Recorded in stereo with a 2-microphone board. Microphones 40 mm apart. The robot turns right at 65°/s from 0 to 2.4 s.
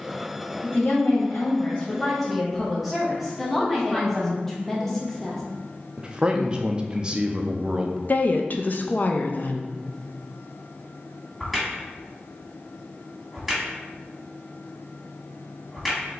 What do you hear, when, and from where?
0.6 s a woman speaking: 70° left, 1.3 m; by 4.4 s 175° right, 1.3 m
3.4 s a woman speaking: 10° left (ahead or behind), 1.1 m
6.0 s a man speaking: 20° right (ahead or behind), 0.5 m
8.1 s a woman speaking: 45° left (ahead or behind), 0.5 m
11.4 s a crack: 5° left (ahead or behind), 1.8 m